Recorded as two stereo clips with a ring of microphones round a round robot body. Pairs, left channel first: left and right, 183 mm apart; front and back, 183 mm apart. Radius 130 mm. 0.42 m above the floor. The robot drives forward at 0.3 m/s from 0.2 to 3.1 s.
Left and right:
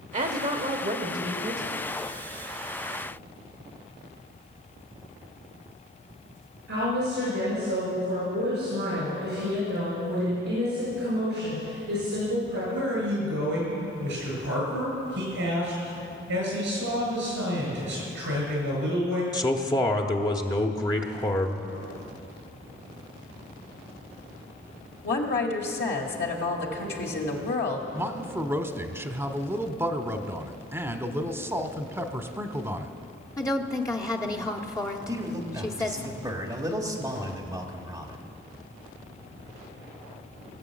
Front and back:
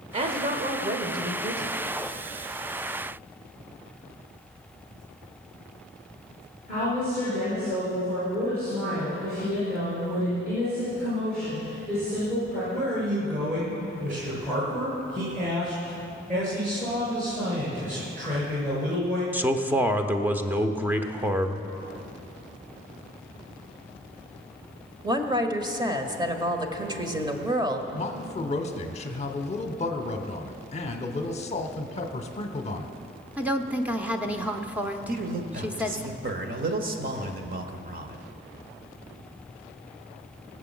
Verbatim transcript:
and do not like women to be pretty. How Mister Denso would have smiled if he had known what an innocent commotion this simple pregnant. Where are you going, Mister Parker? He asked, as he saw the scientist tramping a little way. So far, there was no great harm. One writer says that of all the countries in the world, mutton for roasting should have a little butter rubbed on it and a little salt and pepper sprinkled on it. I don't think I have any heart for it. Dear little she said bird, a little smaller than welcome.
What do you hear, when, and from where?
0.1 s a woman speaking: 135° right, 1.0 m; by 1.8 s 150° right, 1.3 m
6.7 s a woman speaking: 125° right, 5.5 m
12.7 s a man speaking: 120° right, 6.5 m
19.3 s a man speaking: 115° left, 0.8 m
25.0 s a woman speaking: 115° left, 1.6 m
27.9 s a man speaking: 20° right, 0.9 m
33.4 s a woman speaking: 115° left, 0.8 m
35.1 s a man speaking: 165° right, 1.2 m